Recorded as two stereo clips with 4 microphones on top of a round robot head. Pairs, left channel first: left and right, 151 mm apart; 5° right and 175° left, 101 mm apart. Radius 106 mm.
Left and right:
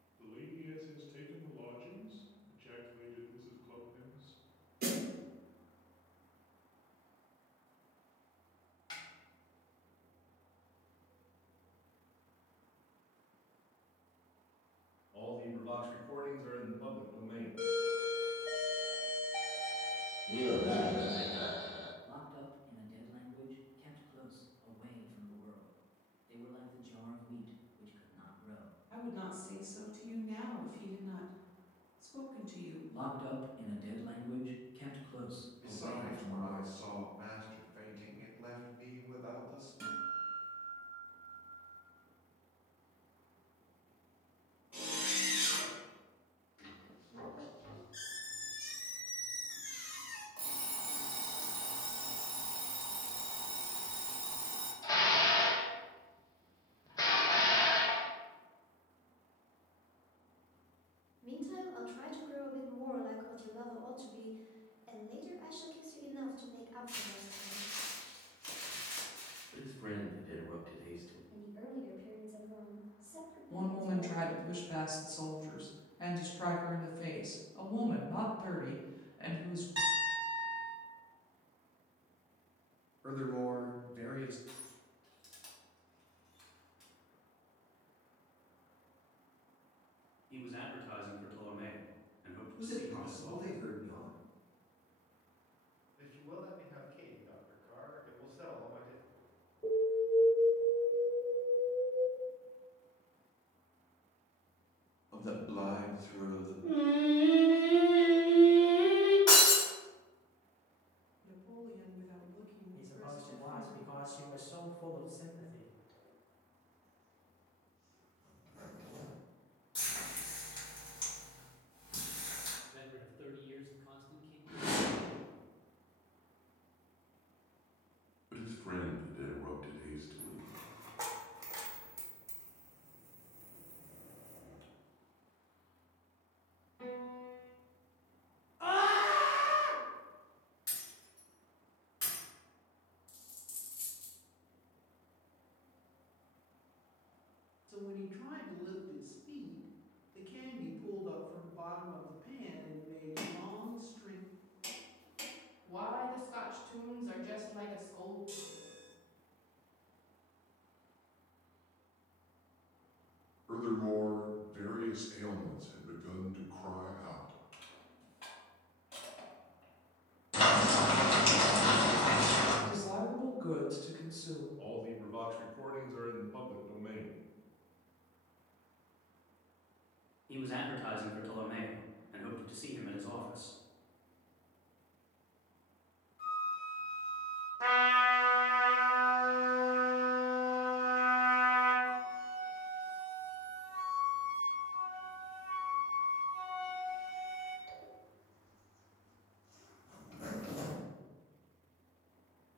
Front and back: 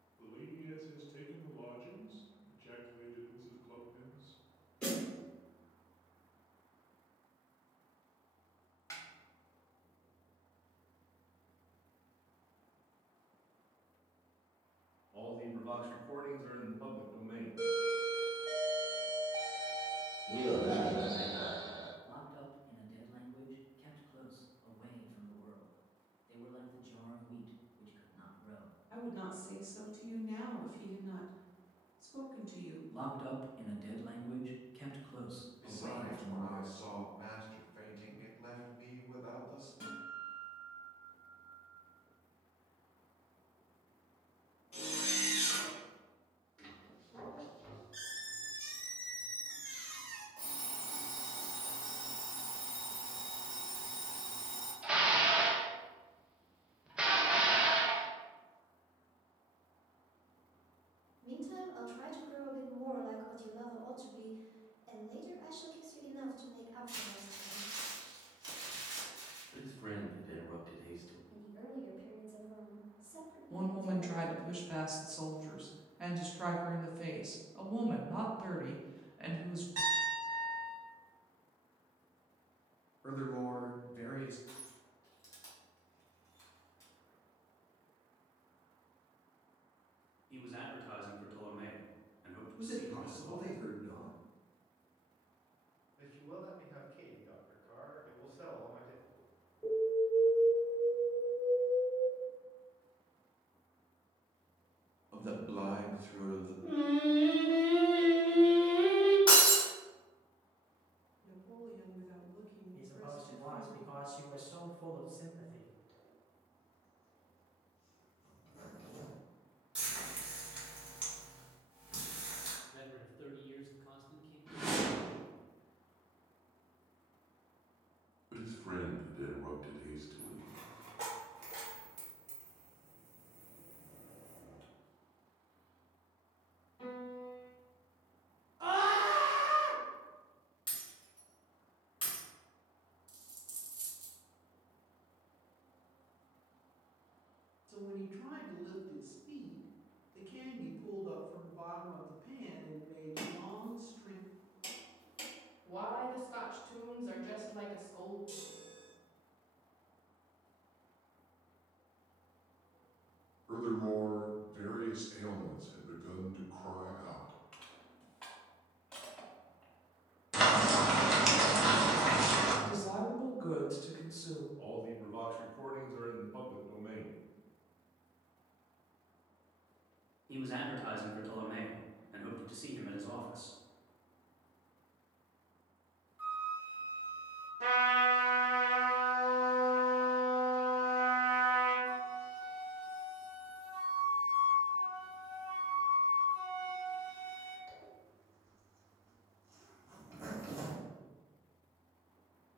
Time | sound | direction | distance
0.2 | a man speaking | 15° right | 0.8 m
4.8 | a snare drum | 85° right | 0.7 m
8.9 | a snare drum | 45° left | 0.6 m
15.1 | a man speaking | 105° left | 1.4 m
17.6 | a doorbell | 165° left | 1.3 m
22.0 | a man speaking | 70° right | 1.4 m
28.9 | a woman speaking | 30° left | 1.4 m
32.9 | a man speaking | 85° left | 1.0 m
35.6 | a man speaking | 15° right | 1.3 m
39.8 | a guitar | 110° right | 1.0 m
44.7 | a zipper | 10° right | 0.8 m
46.6 | a squeak | 75° left | 1.2 m
50.4 | an alarm clock | 145° right | 0.7 m
54.8 | dishes clattering | 105° left | 0.6 m
61.2 | a woman speaking | 165° right | 0.8 m
66.9 | crumpling | 150° left | 1.7 m
69.5 | a man speaking | 20° right | 1.2 m
71.3 | a woman speaking | 5° right | 1.7 m
73.5 | a woman speaking | 95° left | 0.8 m
79.8 | a piano | 135° right | 1.0 m
83.0 | a man speaking | 30° right | 0.7 m
84.5 | crushing | 5° right | 1.0 m
90.3 | a man speaking | 85° left | 1.8 m
92.6 | a man speaking | 110° left | 1.6 m
96.0 | a man speaking | 160° right | 1.1 m
99.6 | an alarm | 55° left | 1.8 m
105.1 | a man speaking | 130° left | 0.7 m
106.6 | singing | 75° left | 0.8 m
109.3 | breaking glass | 20° left | 0.9 m
111.2 | a woman speaking | 60° left | 1.8 m
112.7 | a man speaking | 115° left | 1.0 m
115.9 | a zipper | straight ahead | 0.9 m
119.8 | frying | 105° left | 1.4 m
122.7 | a man speaking | 15° right | 0.9 m
124.5 | a whoosh | 80° left | 0.8 m
128.3 | a man speaking | 160° left | 0.8 m
130.2 | a dropped coin | 160° right | 0.5 m
136.8 | a piano | 5° left | 1.5 m
138.6 | a scream | 160° left | 0.8 m
140.7 | breaking glass | 25° left | 1.2 m
143.1 | a dropped coin | 120° left | 0.7 m
147.7 | a woman speaking | 150° left | 0.9 m
153.2 | chopping | 5° left | 1.0 m
155.7 | a woman speaking | 30° left | 1.3 m
158.3 | a chime | 35° right | 0.7 m
163.5 | a man speaking | 175° left | 1.2 m
167.5 | crushing | 70° left | 1.8 m
170.3 | frying | 90° left | 0.9 m
172.7 | a woman speaking | 35° left | 0.9 m
174.6 | a man speaking | 165° right | 0.7 m
180.3 | a man speaking | 155° left | 1.0 m
186.2 | a flute | 100° left | 0.6 m
187.6 | a trumpet | 160° right | 0.7 m
191.8 | a flute | 140° left | 1.1 m
197.7 | a zipper | 115° left | 1.0 m